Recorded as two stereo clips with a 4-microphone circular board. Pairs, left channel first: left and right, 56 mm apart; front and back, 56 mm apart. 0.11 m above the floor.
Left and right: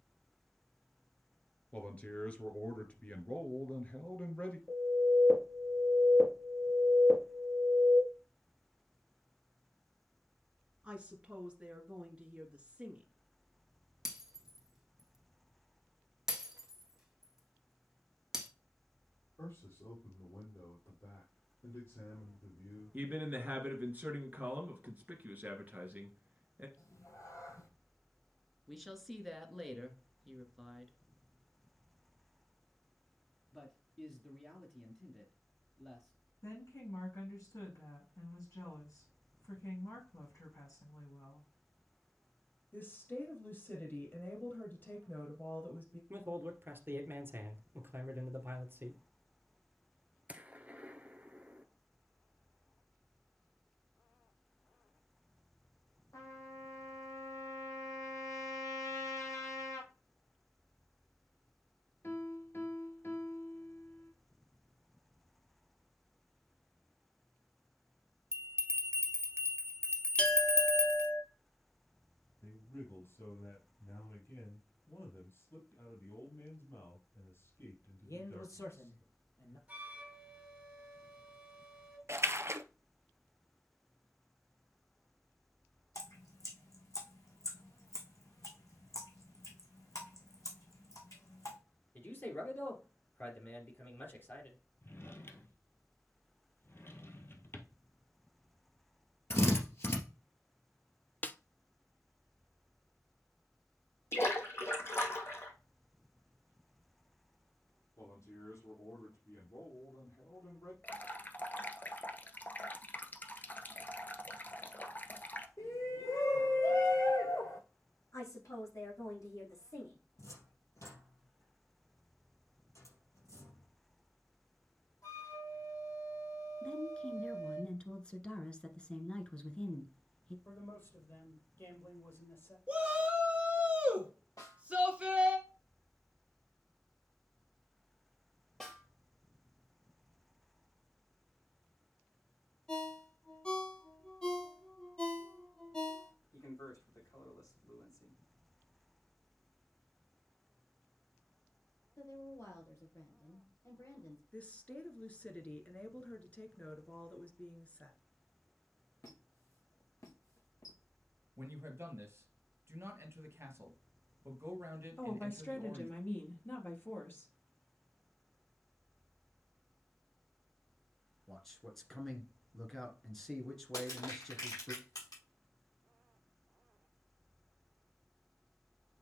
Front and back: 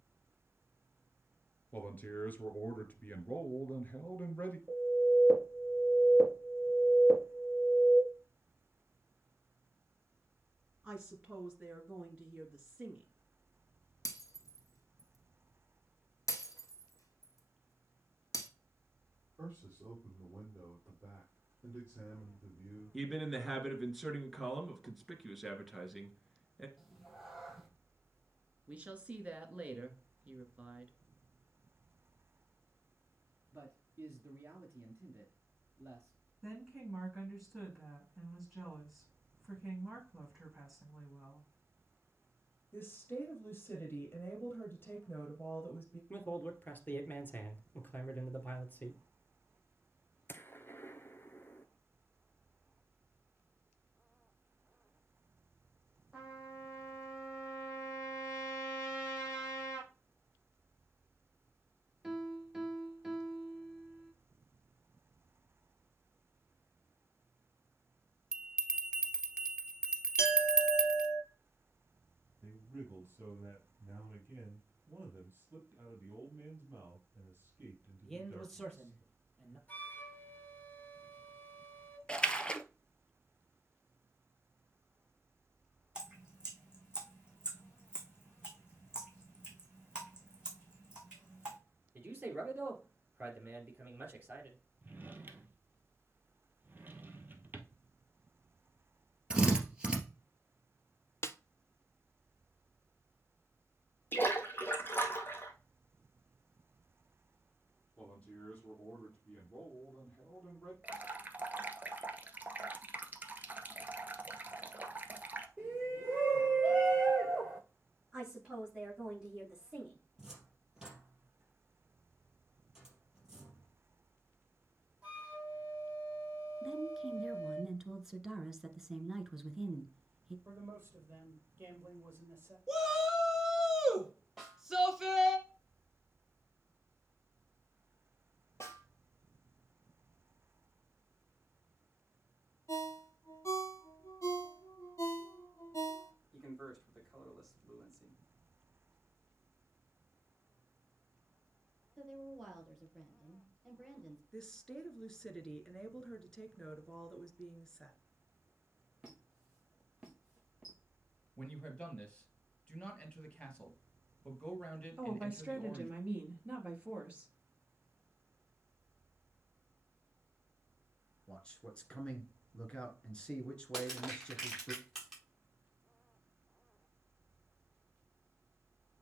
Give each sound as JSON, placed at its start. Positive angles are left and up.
{"t": 1.7, "sound": "a man speaking", "azimuth_deg": 35, "distance_m": 1.5}
{"t": 4.7, "sound": "an alarm", "azimuth_deg": 120, "distance_m": 2.5}
{"t": 10.8, "sound": "a woman speaking", "azimuth_deg": -135, "distance_m": 1.3}
{"t": 14.1, "sound": "breaking glass", "azimuth_deg": -10, "distance_m": 1.8}
{"t": 19.4, "sound": "a man speaking", "azimuth_deg": 120, "distance_m": 3.5}
{"t": 22.9, "sound": "a man speaking", "azimuth_deg": -95, "distance_m": 1.5}
{"t": 26.8, "sound": "a cat meowing", "azimuth_deg": 95, "distance_m": 2.0}
{"t": 28.7, "sound": "a woman speaking", "azimuth_deg": -175, "distance_m": 1.3}
{"t": 33.5, "sound": "a man speaking", "azimuth_deg": 160, "distance_m": 1.7}
{"t": 36.4, "sound": "a woman speaking", "azimuth_deg": 95, "distance_m": 6.5}
{"t": 42.7, "sound": "a woman speaking", "azimuth_deg": 40, "distance_m": 2.5}
{"t": 46.1, "sound": "a man speaking", "azimuth_deg": -50, "distance_m": 1.7}
{"t": 50.3, "sound": "a gunshot", "azimuth_deg": -30, "distance_m": 0.8}
{"t": 56.1, "sound": "a trumpet", "azimuth_deg": 105, "distance_m": 3.0}
{"t": 62.0, "sound": "a piano", "azimuth_deg": 105, "distance_m": 1.5}
{"t": 68.3, "sound": "a bell", "azimuth_deg": -105, "distance_m": 1.5}
{"t": 70.2, "sound": "a clink", "azimuth_deg": 25, "distance_m": 2.0}
{"t": 72.4, "sound": "a man speaking", "azimuth_deg": 130, "distance_m": 3.0}
{"t": 78.0, "sound": "a man speaking", "azimuth_deg": 80, "distance_m": 3.0}
{"t": 79.7, "sound": "a flute", "azimuth_deg": -40, "distance_m": 1.7}
{"t": 82.1, "sound": "a splash", "azimuth_deg": -70, "distance_m": 0.7}
{"t": 86.0, "sound": "dripping", "azimuth_deg": 105, "distance_m": 2.5}
{"t": 92.0, "sound": "a man speaking", "azimuth_deg": 130, "distance_m": 2.5}
{"t": 94.8, "sound": "a drawer", "azimuth_deg": 130, "distance_m": 1.1}
{"t": 99.3, "sound": "a drill", "azimuth_deg": 110, "distance_m": 2.0}
{"t": 101.2, "sound": "a snare drum", "azimuth_deg": 35, "distance_m": 0.6}
{"t": 104.1, "sound": "a splash", "azimuth_deg": 50, "distance_m": 1.8}
{"t": 108.0, "sound": "a man speaking", "azimuth_deg": 75, "distance_m": 3.0}
{"t": 110.8, "sound": "dripping", "azimuth_deg": 135, "distance_m": 0.9}
{"t": 115.6, "sound": "a shout", "azimuth_deg": 110, "distance_m": 5.5}
{"t": 118.1, "sound": "a woman speaking", "azimuth_deg": 105, "distance_m": 6.0}
{"t": 120.2, "sound": "a cupboard door", "azimuth_deg": 100, "distance_m": 3.0}
{"t": 125.0, "sound": "a flute", "azimuth_deg": 115, "distance_m": 3.5}
{"t": 126.6, "sound": "a woman speaking", "azimuth_deg": 110, "distance_m": 1.1}
{"t": 130.4, "sound": "a man speaking", "azimuth_deg": 125, "distance_m": 3.0}
{"t": 132.7, "sound": "a shout", "azimuth_deg": -115, "distance_m": 1.6}
{"t": 134.4, "sound": "a snare drum", "azimuth_deg": 90, "distance_m": 5.0}
{"t": 138.6, "sound": "a snare drum", "azimuth_deg": 5, "distance_m": 2.5}
{"t": 142.7, "sound": "a ringtone", "azimuth_deg": 15, "distance_m": 1.9}
{"t": 146.3, "sound": "a man speaking", "azimuth_deg": 90, "distance_m": 5.0}
{"t": 152.0, "sound": "a woman speaking", "azimuth_deg": 90, "distance_m": 2.5}
{"t": 154.3, "sound": "a woman speaking", "azimuth_deg": 65, "distance_m": 1.3}
{"t": 159.0, "sound": "a squeak", "azimuth_deg": 110, "distance_m": 2.0}
{"t": 161.4, "sound": "a man speaking", "azimuth_deg": -65, "distance_m": 2.0}
{"t": 165.0, "sound": "a woman speaking", "azimuth_deg": 120, "distance_m": 2.0}
{"t": 171.3, "sound": "a man speaking", "azimuth_deg": 15, "distance_m": 1.8}
{"t": 173.7, "sound": "crushing", "azimuth_deg": 95, "distance_m": 4.5}